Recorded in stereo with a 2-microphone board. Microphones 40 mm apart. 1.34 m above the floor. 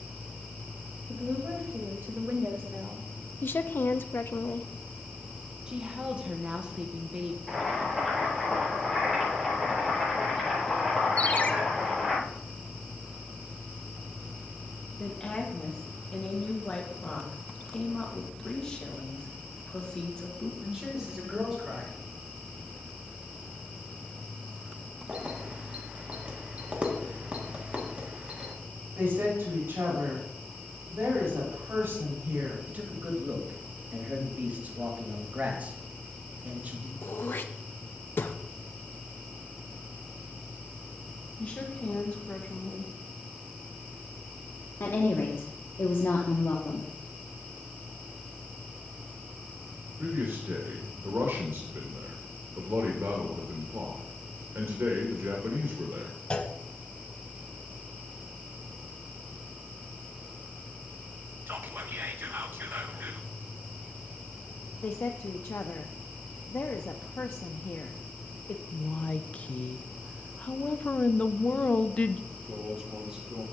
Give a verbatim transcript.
The bluebird flew to the windowsill. He shook hands grudgingly. She held her now sleeping baby. Then Agnes, in a new white frock, came out with three shillings for seeds of fruit. I'm sure this is a girl's cry. They said to each other, "There is a person here." She took a good look and heard the beasts walking on the grass. And she He shook hands grudgingly. At any rate, it was not unwelcome. Previous day, the Russians had been there. The bloody battle had been fought. And today, the Japanese were there. They said to each other, "There is a person here." It Why, Keith? However in the world did... There was once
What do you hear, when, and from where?
1.1 s a woman speaking: 45° right (ahead or behind), 2.5 m; by 3.1 s 55° right (ahead or behind), 1.2 m
3.4 s a woman speaking: 65° left (ahead or behind), 0.5 m
5.7 s a woman speaking: 25° right (ahead or behind), 1.2 m
7.5 s boiling: 5° right (ahead or behind), 5 m
11.2 s a ringtone: 40° left (ahead or behind), 0.7 m
15.0 s a woman speaking: 25° left (ahead or behind), 1.9 m
20.6 s a man speaking: 15° right (ahead or behind), 5.5 m
25.1 s keys jangling: 30° right (ahead or behind), 1.6 m
28.9 s a woman speaking: 85° right, 3.5 m
32.7 s a man speaking: 45° right (ahead or behind), 2 m
37.0 s throat clearing: 65° left (ahead or behind), 0.6 m
41.4 s a woman speaking: 35° left (ahead or behind), 1.1 m
44.8 s a woman speaking: 80° left, 1.1 m
50.0 s a man speaking: 80° right, 1.3 m
56.3 s a clunk: 25° left (ahead or behind), 0.7 m
61.5 s whispering: 60° right (ahead or behind), 0.6 m
64.8 s a woman speaking: 70° left (ahead or behind), 0.5 m
68.7 s a woman speaking: 35° left (ahead or behind), 0.5 m
72.3 s a man speaking: 20° right (ahead or behind), 2 m